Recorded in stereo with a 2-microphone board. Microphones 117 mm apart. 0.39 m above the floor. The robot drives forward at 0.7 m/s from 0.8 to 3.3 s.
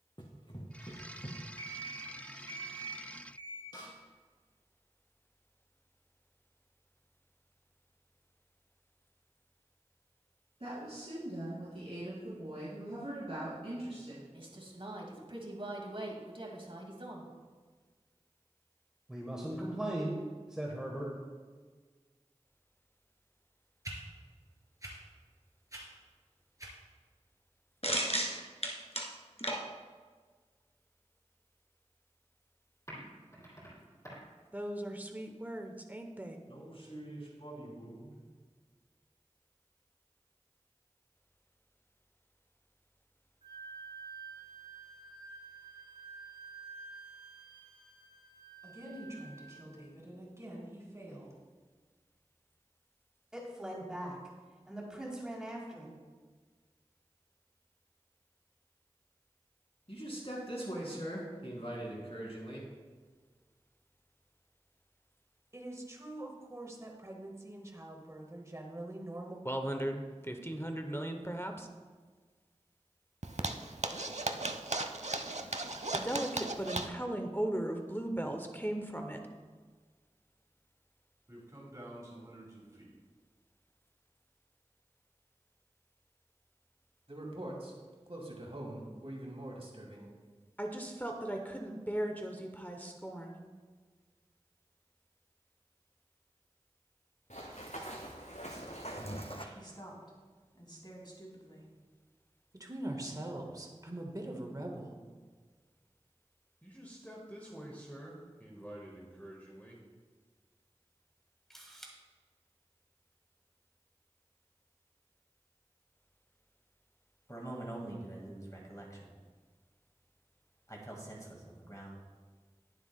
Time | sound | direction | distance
0.2 | running footsteps | 40° left (ahead or behind) | 2 m
1.6 | an alarm clock | 35° left (ahead or behind) | 4.5 m
3.7 | a snare drum | 40° left (ahead or behind) | 3 m
10.6 | a woman speaking | 60° right (ahead or behind) | 3.5 m
14.3 | a woman speaking | 50° right (ahead or behind) | 2 m
19.1 | a man speaking | 5° right (ahead or behind) | 1.3 m
23.9 | a whoosh | 30° right (ahead or behind) | 2 m
27.8 | crushing | 65° left (ahead or behind) | 1.4 m
32.9 | typing on a keyboard | 25° left (ahead or behind) | 3.5 m
34.5 | a woman speaking | 15° right (ahead or behind) | 0.8 m
36.5 | a man speaking | 55° left (ahead or behind) | 4 m
43.4 | a flute | 55° right (ahead or behind) | 4 m
48.6 | a woman speaking | 25° right (ahead or behind) | 3.5 m
53.3 | a woman speaking | 5° right (ahead or behind) | 2.5 m
59.9 | a man speaking | 55° left (ahead or behind) | 3.5 m
65.5 | a woman speaking | 25° right (ahead or behind) | 1.5 m
69.5 | a man speaking | 20° left (ahead or behind) | 0.8 m
73.2 | a zipper | 75° right (ahead or behind) | 0.6 m
75.9 | a woman speaking | 15° left (ahead or behind) | 0.8 m
81.3 | a man speaking | 30° right (ahead or behind) | 4 m
87.1 | a man speaking | 55° right (ahead or behind) | 2.5 m
90.6 | a woman speaking | 15° left (ahead or behind) | 0.9 m
97.3 | running footsteps | 80° left | 2.5 m
99.5 | a woman speaking | 40° left (ahead or behind) | 2.5 m
102.5 | a woman speaking | 30° right (ahead or behind) | 1.3 m
106.6 | a man speaking | 15° left (ahead or behind) | 1.4 m
111.5 | a camera shutter | 5° left (ahead or behind) | 1.8 m
117.3 | a man speaking | 30° left (ahead or behind) | 1.8 m